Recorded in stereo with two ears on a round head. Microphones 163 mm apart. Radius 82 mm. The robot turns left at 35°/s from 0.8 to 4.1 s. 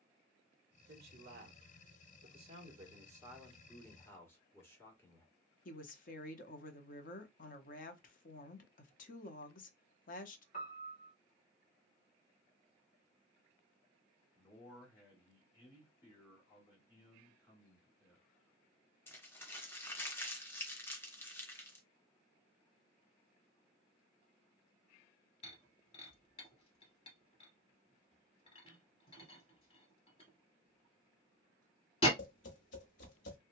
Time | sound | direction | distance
0.9 | a man speaking | 85° right | 1.3 m
5.7 | a woman speaking | 45° left (ahead or behind) | 0.7 m
10.5 | a piano | 45° left (ahead or behind) | 1.4 m
14.4 | a man speaking | 25° left (ahead or behind) | 1.9 m
19.1 | crumpling | 10° left (ahead or behind) | 0.8 m
25.4 | breaking glass | 35° left (ahead or behind) | 1.8 m
32.2 | tapping | 65° left (ahead or behind) | 1.0 m